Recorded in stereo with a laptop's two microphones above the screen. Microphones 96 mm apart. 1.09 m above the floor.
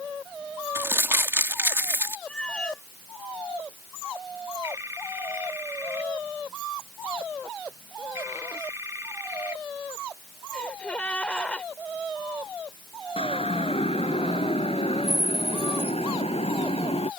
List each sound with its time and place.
0.8 s crumpling: 25° right (ahead or behind)
2.3 s a cat meowing: 10° left (ahead or behind)
4.6 s a phone ringing: 25° right (ahead or behind)
10.5 s a gasp: 15° left (ahead or behind)
13.2 s a siren: 85° left